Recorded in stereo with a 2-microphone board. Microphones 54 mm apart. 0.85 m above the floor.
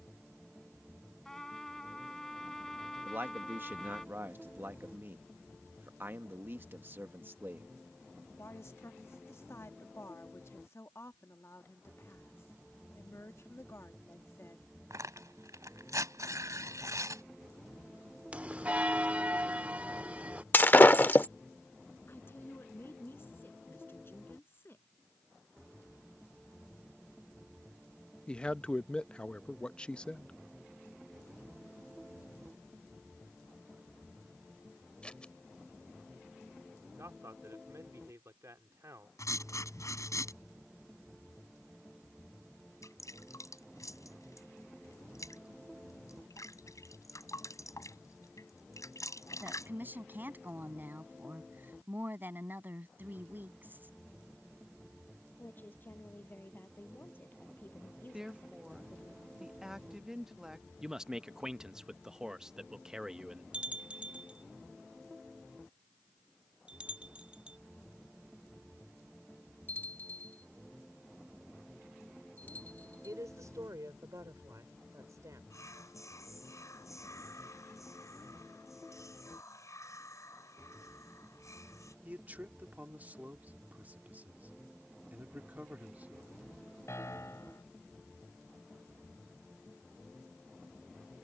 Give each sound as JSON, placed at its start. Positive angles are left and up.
{"t": 1.2, "sound": "a trumpet", "side_deg": 10}
{"t": 3.0, "sound": "a man speaking", "side_deg": -40}
{"t": 8.4, "sound": "a woman speaking", "side_deg": 55}
{"t": 14.9, "sound": "tearing paper", "side_deg": -80}
{"t": 18.3, "sound": "a bell", "side_deg": -25}
{"t": 20.5, "sound": "breaking glass", "side_deg": 35}
{"t": 22.1, "sound": "a woman speaking", "side_deg": 40}
{"t": 28.3, "sound": "a man speaking", "side_deg": 20}
{"t": 35.0, "sound": "scissors", "side_deg": 20}
{"t": 37.0, "sound": "a man speaking", "side_deg": -65}
{"t": 39.2, "sound": "writing", "side_deg": 70}
{"t": 42.8, "sound": "dripping", "side_deg": 80}
{"t": 49.4, "sound": "a woman speaking", "side_deg": -35}
{"t": 55.4, "sound": "a woman speaking", "side_deg": 35}
{"t": 58.1, "sound": "a woman speaking", "side_deg": -10}
{"t": 60.8, "sound": "a man speaking", "side_deg": -10}
{"t": 63.5, "sound": "a bell", "side_deg": -20}
{"t": 69.7, "sound": "a bell", "side_deg": 35}
{"t": 73.0, "sound": "a woman speaking", "side_deg": -75}
{"t": 75.5, "sound": "whispering", "side_deg": 75}
{"t": 82.0, "sound": "a man speaking", "side_deg": -30}
{"t": 86.9, "sound": "a piano", "side_deg": 60}